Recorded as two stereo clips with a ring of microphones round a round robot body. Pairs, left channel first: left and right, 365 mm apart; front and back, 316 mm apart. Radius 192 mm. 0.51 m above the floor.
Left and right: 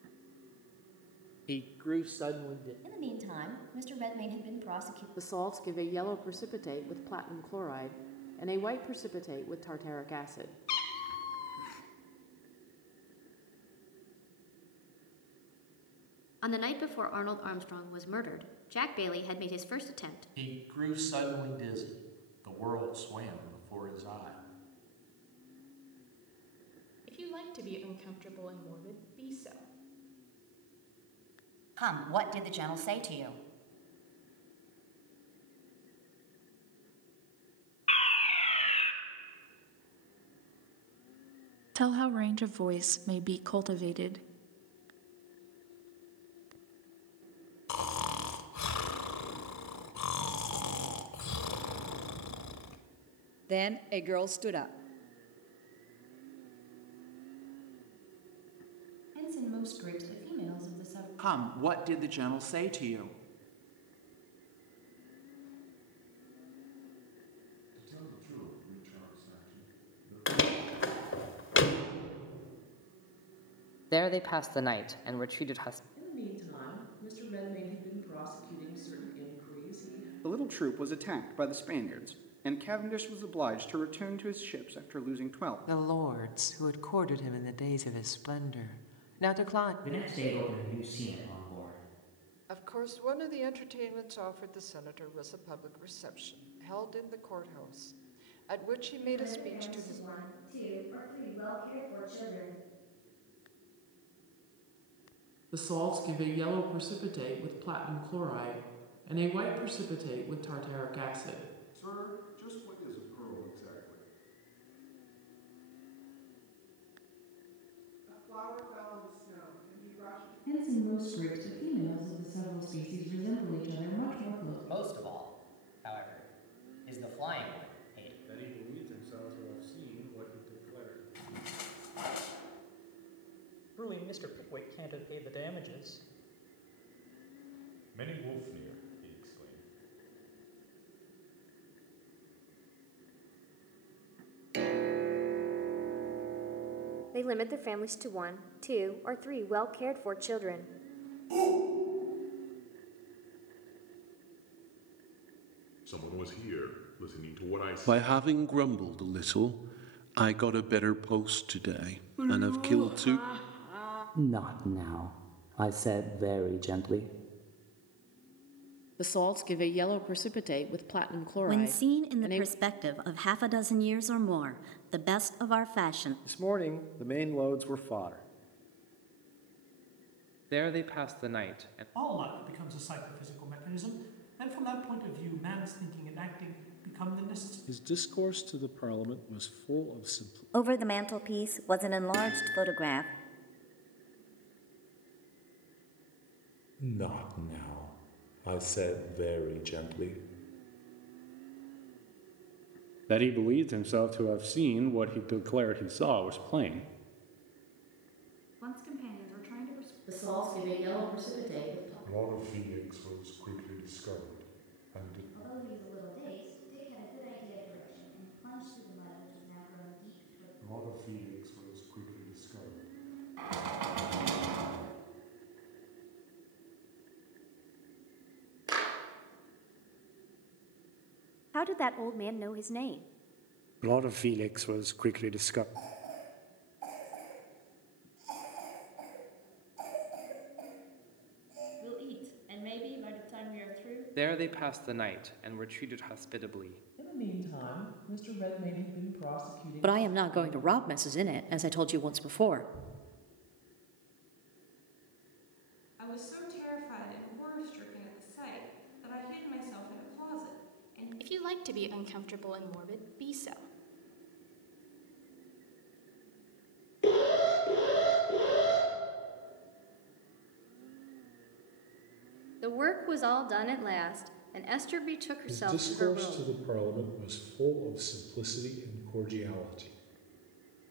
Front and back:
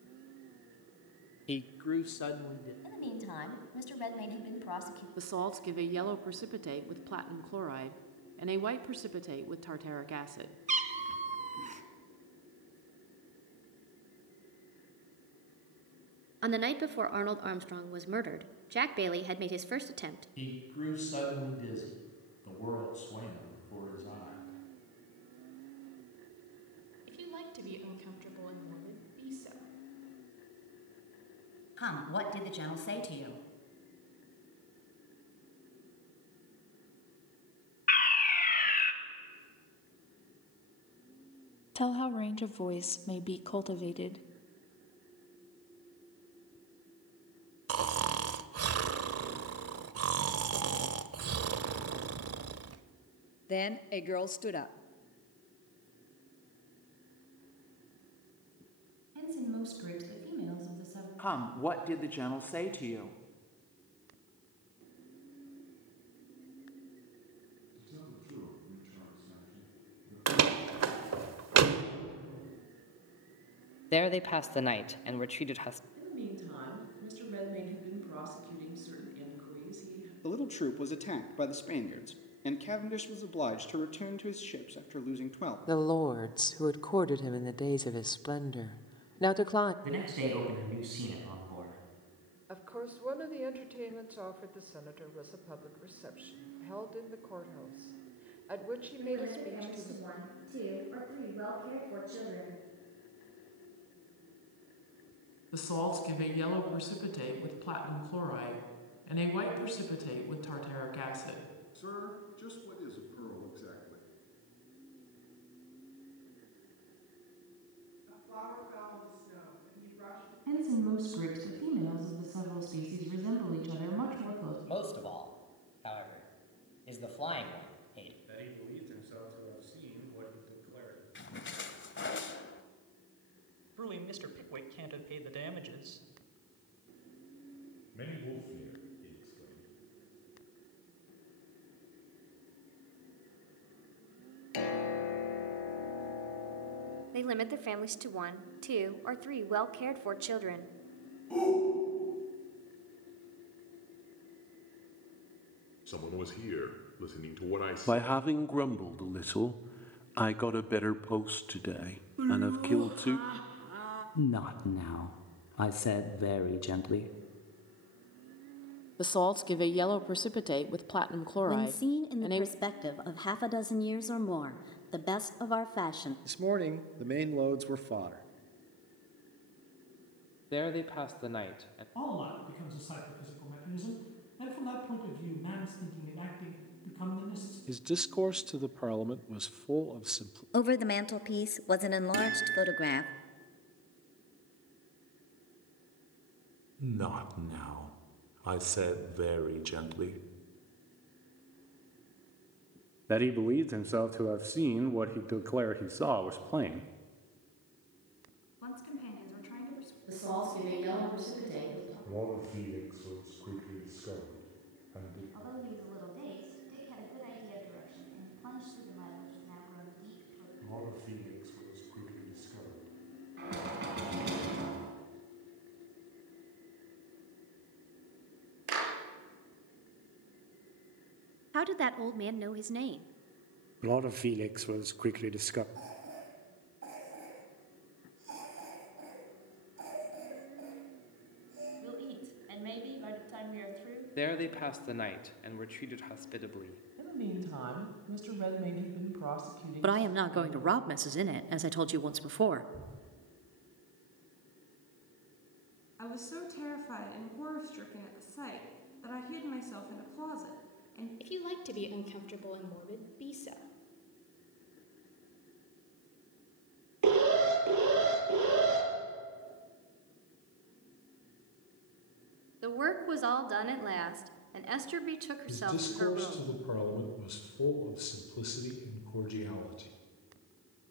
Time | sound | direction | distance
1.5 | a man speaking | 55° left | 0.7 m
2.8 | a woman speaking | 20° right | 3.5 m
5.2 | a woman speaking | 170° left | 1.0 m
10.7 | a cat meowing | 110° left | 2 m
16.4 | a woman speaking | 130° left | 1.2 m
20.4 | a man speaking | 70° right | 5 m
27.1 | a woman speaking | straight behind | 3 m
31.8 | a woman speaking | 60° right | 2.5 m
37.9 | a fire alarm | 35° left | 2 m
41.8 | a woman speaking | 60° right | 0.7 m
47.7 | snoring | 135° left | 1.3 m
53.5 | a woman speaking | 40° right | 0.8 m
59.1 | a woman speaking | 135° right | 4.5 m
61.2 | a woman speaking | 80° right | 1.4 m
67.8 | a man speaking | 115° right | 8 m
70.3 | a door slam | 145° left | 2 m
73.9 | a man speaking | 30° left | 0.8 m
76.0 | a woman speaking | 155° left | 8 m
80.2 | a man speaking | 15° right | 1.4 m
85.7 | a woman speaking | 75° left | 1.1 m
89.8 | a man speaking | 165° left | 5 m
92.5 | a woman speaking | 95° right | 1.8 m
99.0 | a woman speaking | 135° left | 8 m
105.5 | a woman speaking | 15° right | 6 m
111.8 | a man speaking | 55° left | 7 m
118.1 | a woman speaking | 170° right | 9 m
120.5 | a woman speaking | 155° left | 4 m
124.7 | a man speaking | 70° left | 4.5 m
128.3 | a man speaking | 170° right | 8 m
131.2 | a splash | 55° left | 1.8 m
133.8 | a man speaking | 170° left | 3 m
137.9 | a man speaking | 60° right | 3 m
144.5 | a piano | 30° right | 2.5 m
147.1 | a woman speaking | 170° right | 1.2 m
151.3 | a shout | 85° right | 3.5 m
155.9 | a man speaking | 45° left | 1.8 m
157.9 | a man speaking | 80° right | 0.8 m
162.2 | laughter | 175° right | 1.4 m
164.2 | a man speaking | 10° right | 1.0 m
169.0 | a woman speaking | 60° left | 0.8 m
171.5 | a woman speaking | 70° right | 0.8 m
176.2 | a man speaking | 170° left | 1.1 m
180.5 | a man speaking | 60° right | 0.8 m
181.9 | a man speaking | 75° right | 4 m
187.7 | a man speaking | 95° left | 0.7 m
190.5 | a woman speaking | 10° left | 0.8 m
192.1 | a guitar | 150° right | 5.5 m
196.8 | a man speaking | 155° left | 2 m
203.1 | a man speaking | 115° right | 1.0 m
208.6 | a woman speaking | 5° right | 5.5 m
210.1 | a woman speaking | 150° right | 9.5 m
212.1 | a man speaking | 100° right | 3 m
215.3 | a woman speaking | 150° left | 5.5 m
220.6 | a man speaking | 170° right | 4 m
223.4 | knocking | 115° right | 3.5 m
228.7 | a clap | 170° right | 9 m
231.5 | a woman speaking | 170° left | 1.0 m
233.8 | a man speaking | 140° right | 0.8 m
235.8 | a cough | 120° right | 4 m
241.8 | a woman speaking | 160° right | 5 m
244.2 | a man speaking | 45° right | 1.3 m
247.0 | a woman speaking | 155° left | 2.5 m
249.8 | a woman speaking | 150° right | 1.1 m
252.7 | a thud | 95° right | 6 m
256.0 | a woman speaking | 80° left | 7 m
261.2 | a woman speaking | 70° right | 2 m
267.0 | an alarm | 150° left | 9 m
272.6 | a woman speaking | 145° right | 1.9 m
275.5 | a man speaking | 30° right | 2.5 m